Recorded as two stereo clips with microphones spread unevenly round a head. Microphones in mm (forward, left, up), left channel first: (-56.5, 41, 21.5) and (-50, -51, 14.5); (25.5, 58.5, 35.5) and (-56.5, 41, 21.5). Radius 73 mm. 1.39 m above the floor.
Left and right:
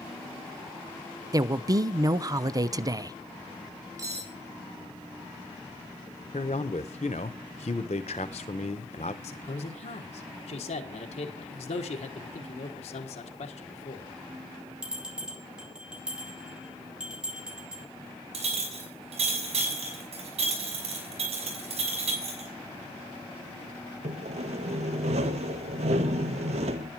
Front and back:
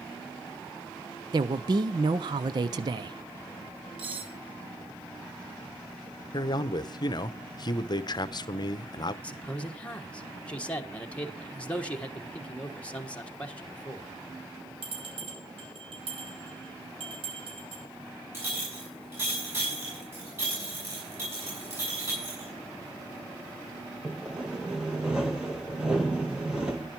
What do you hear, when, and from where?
1.3 s a woman speaking: 135° right, 0.6 m
4.0 s cutlery clinking: 140° right, 3.5 m
6.3 s a man speaking: 45° left, 0.8 m
9.2 s a man speaking: 90° left, 1.4 m
14.8 s a bell: 165° right, 5 m
18.3 s a clink: 95° right, 6 m
24.0 s sawing: 80° right, 1.0 m